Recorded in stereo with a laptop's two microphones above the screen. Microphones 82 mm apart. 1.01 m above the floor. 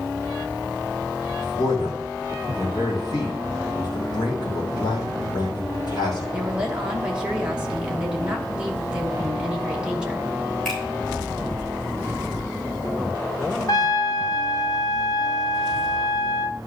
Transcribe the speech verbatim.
Before them, at their very feet, was the brink of a black, rapid chasm. They were led on by curiosity, and they did not believe that they would be in any great danger.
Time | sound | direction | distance
1.4 | a man speaking | 65° left (ahead or behind) | 3 m
6.3 | a woman speaking | 15° right (ahead or behind) | 1.2 m
10.7 | a finger snap | 5° left (ahead or behind) | 3.5 m
13.7 | a trumpet | 55° left (ahead or behind) | 0.7 m